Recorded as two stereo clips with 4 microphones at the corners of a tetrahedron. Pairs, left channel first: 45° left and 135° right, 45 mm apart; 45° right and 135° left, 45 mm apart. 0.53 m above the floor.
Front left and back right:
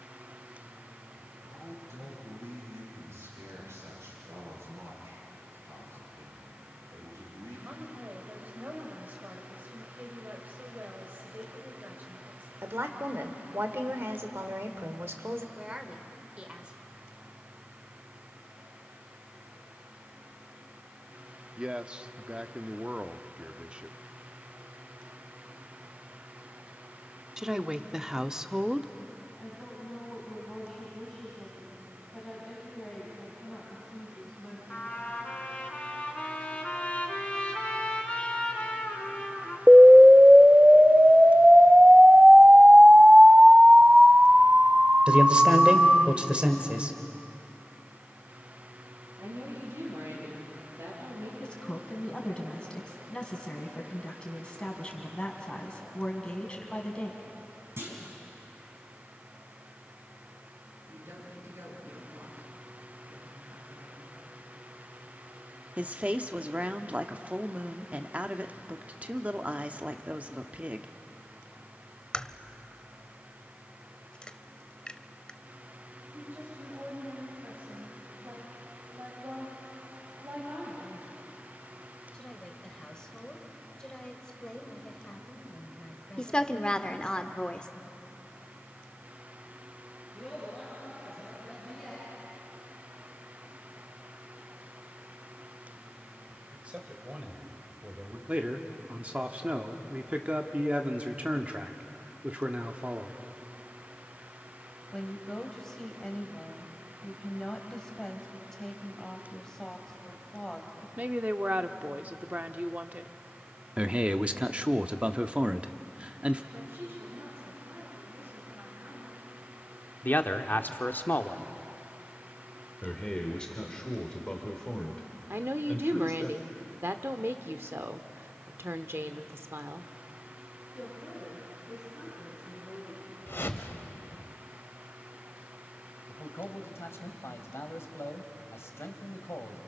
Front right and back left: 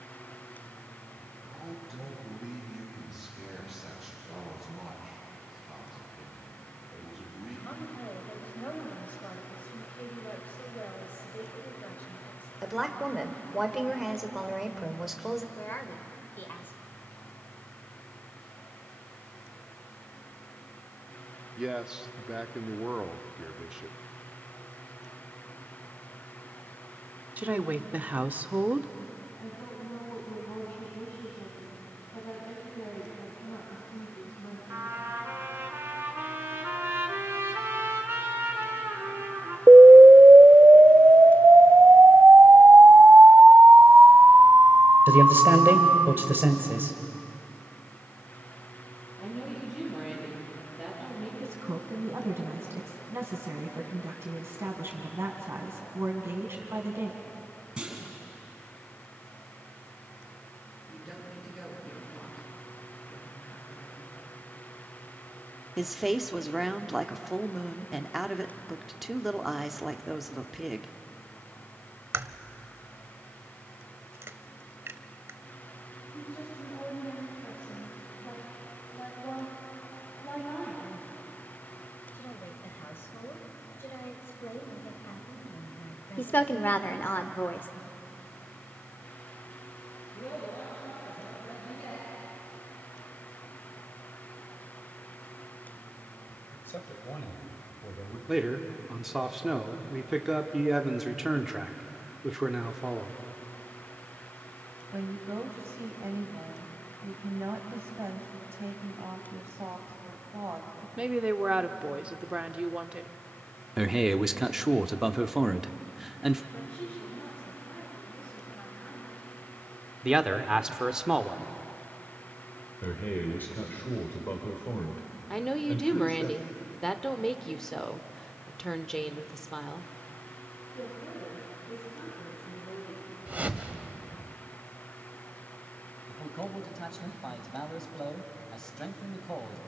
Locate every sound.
1.4 s a man speaking: 135° right, 7 m
7.7 s a woman speaking: 90° right, 3 m
12.6 s a woman speaking: 145° right, 1.9 m
15.6 s a woman speaking: 75° right, 2 m
21.6 s a man speaking: 175° right, 0.7 m
27.4 s a woman speaking: 150° left, 0.9 m
29.4 s a woman speaking: 35° right, 4.5 m
34.7 s a trumpet: 110° left, 3 m
39.7 s an explosion: 160° left, 0.6 m
45.1 s a man speaking: 165° left, 2 m
49.2 s a woman speaking: 130° right, 9 m
51.4 s a woman speaking: 115° left, 3.5 m
57.8 s a clunk: 155° right, 4.5 m
60.9 s a woman speaking: 130° right, 8 m
65.8 s a woman speaking: 145° right, 1.0 m
72.1 s a crack: 115° left, 0.6 m
76.1 s a woman speaking: 95° right, 4 m
82.1 s a woman speaking: 25° right, 2.5 m
86.2 s a woman speaking: 15° right, 1.2 m
90.1 s a woman speaking: 35° right, 6.5 m
96.5 s a man speaking: 75° right, 2.5 m
98.3 s a man speaking: 150° right, 1.5 m
104.9 s a woman speaking: 120° left, 3 m
111.0 s a woman speaking: 175° right, 0.9 m
113.8 s a man speaking: 160° right, 0.8 m
116.5 s a woman speaking: 105° right, 7.5 m
120.0 s a man speaking: 65° left, 1.0 m
122.8 s a man speaking: 20° right, 1.9 m
125.3 s a woman speaking: 125° right, 1.1 m
130.8 s a woman speaking: 60° right, 7.5 m
133.3 s a whoosh: 80° left, 0.9 m
136.1 s a man speaking: 30° left, 2.5 m